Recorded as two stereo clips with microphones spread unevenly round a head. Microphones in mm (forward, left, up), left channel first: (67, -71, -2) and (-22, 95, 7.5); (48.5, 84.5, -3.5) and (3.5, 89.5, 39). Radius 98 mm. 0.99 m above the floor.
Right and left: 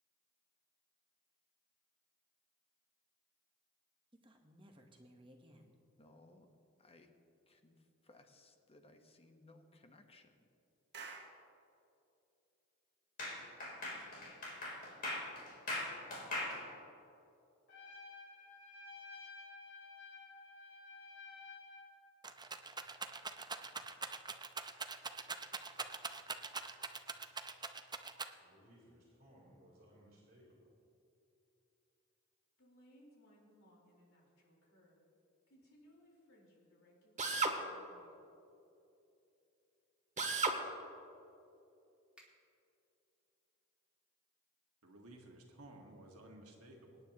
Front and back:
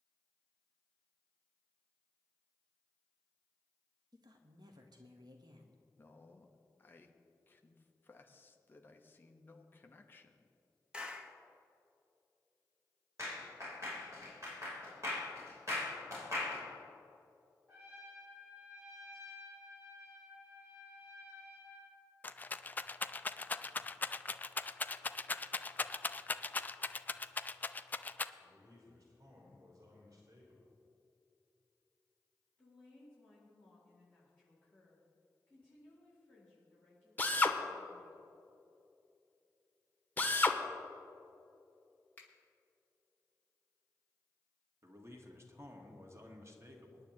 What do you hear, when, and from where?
4.1 s a woman speaking: 175° right, 1.1 m
6.0 s a man speaking: 5° right, 1.1 m
10.9 s a clap: 90° left, 1.4 m
13.2 s a clap: 115° right, 3.5 m
17.7 s a trumpet: 100° right, 3 m
22.2 s a rattle: 50° left, 0.6 m
28.4 s a man speaking: 165° left, 3.5 m
32.6 s a woman speaking: 55° right, 4 m
37.2 s a drill: 70° left, 1.2 m
42.2 s a finger snap: 35° left, 2.5 m
44.8 s a man speaking: 140° left, 1.7 m